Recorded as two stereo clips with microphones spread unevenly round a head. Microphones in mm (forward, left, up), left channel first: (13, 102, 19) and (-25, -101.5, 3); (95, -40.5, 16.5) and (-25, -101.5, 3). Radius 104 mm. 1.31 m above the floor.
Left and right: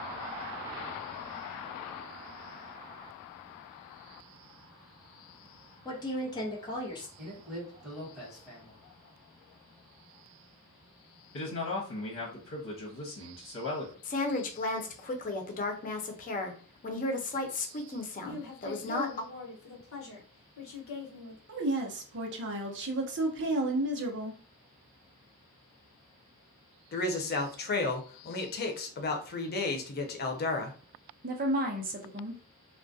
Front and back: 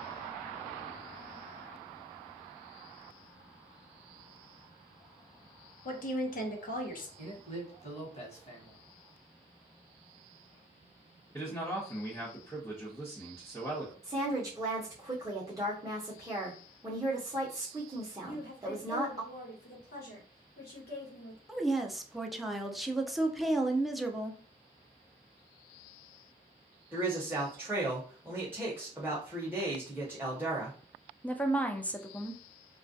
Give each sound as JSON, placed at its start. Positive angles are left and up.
{"t": 5.8, "sound": "a woman speaking", "azimuth_deg": 10, "distance_m": 0.7}
{"t": 7.2, "sound": "a man speaking", "azimuth_deg": -10, "distance_m": 1.2}
{"t": 11.3, "sound": "a man speaking", "azimuth_deg": 95, "distance_m": 0.9}
{"t": 14.0, "sound": "a woman speaking", "azimuth_deg": 135, "distance_m": 0.6}
{"t": 18.2, "sound": "a woman speaking", "azimuth_deg": 50, "distance_m": 1.0}
{"t": 21.5, "sound": "a woman speaking", "azimuth_deg": -60, "distance_m": 0.6}
{"t": 26.9, "sound": "a man speaking", "azimuth_deg": 125, "distance_m": 0.6}
{"t": 31.2, "sound": "a woman speaking", "azimuth_deg": -55, "distance_m": 0.6}